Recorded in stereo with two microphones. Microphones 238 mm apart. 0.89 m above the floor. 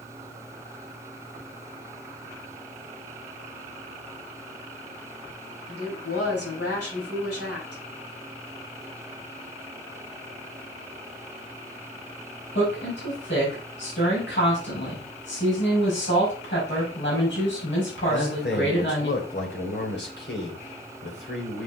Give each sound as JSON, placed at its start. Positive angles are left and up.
{"t": 5.7, "sound": "a woman speaking", "side_deg": 80, "distance_m": 5.5}
{"t": 12.6, "sound": "a woman speaking", "side_deg": 50, "distance_m": 5.0}
{"t": 18.1, "sound": "a man speaking", "side_deg": 45, "distance_m": 3.0}